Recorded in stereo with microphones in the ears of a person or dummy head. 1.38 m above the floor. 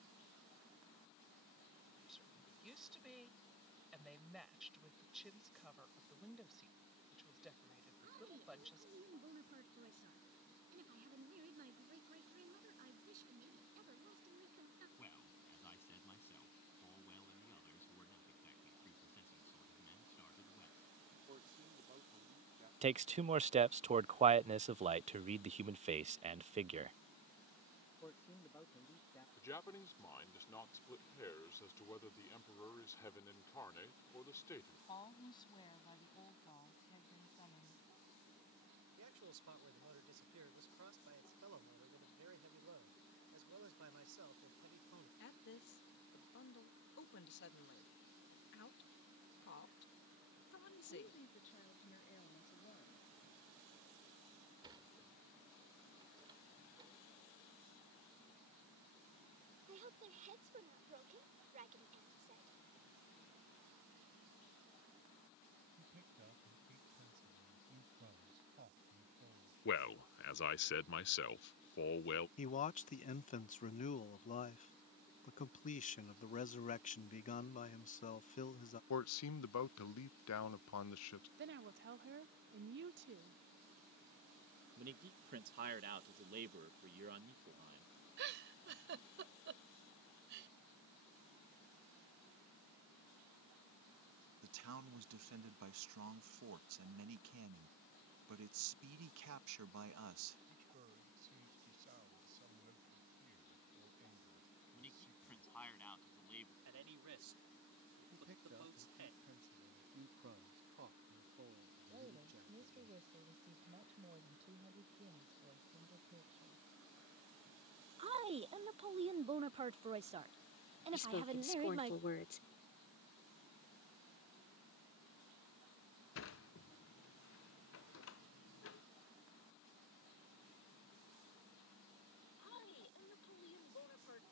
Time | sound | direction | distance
2.1 | a woman speaking | centre (ahead or behind) | ?
8.0 | a woman speaking | 40° right (ahead or behind) | ?
15.0 | a man speaking | 10° left (ahead or behind) | ?
21.3 | a man speaking | 40° right (ahead or behind) | ?
22.8 | a man speaking | 35° right (ahead or behind) | ?
28.0 | a man speaking | 10° left (ahead or behind) | ?
29.4 | a man speaking | 15° left (ahead or behind) | ?
34.9 | a woman speaking | 25° left (ahead or behind) | ?
39.0 | a man speaking | 75° right (ahead or behind) | ?
45.2 | a woman speaking | 55° left (ahead or behind) | ?
50.9 | a woman speaking | 40° left (ahead or behind) | ?
54.6 | a sliding door | 20° right (ahead or behind) | ?
59.7 | a woman speaking | 35° right (ahead or behind) | ?
65.8 | a man speaking | 45° right (ahead or behind) | ?
69.7 | a man speaking | 55° left (ahead or behind) | ?
72.4 | a man speaking | 40° left (ahead or behind) | ?
78.9 | a man speaking | 85° left | ?
81.4 | a woman speaking | 55° right (ahead or behind) | ?
84.8 | a man speaking | 40° right (ahead or behind) | ?
88.2 | a giggle | 55° right (ahead or behind) | ?
94.4 | a man speaking | 85° right | ?
100.5 | a man speaking | 40° right (ahead or behind) | ?
104.7 | a man speaking | 10° left (ahead or behind) | ?
106.7 | a man speaking | 85° right | ?
108.1 | a man speaking | 50° right (ahead or behind) | ?
111.9 | a woman speaking | 30° right (ahead or behind) | ?
118.0 | a woman speaking | 30° right (ahead or behind) | ?
120.9 | a woman speaking | 50° left (ahead or behind) | ?
126.2 | a sliding door | 60° left (ahead or behind) | ?
132.4 | a woman speaking | 65° left (ahead or behind) | ?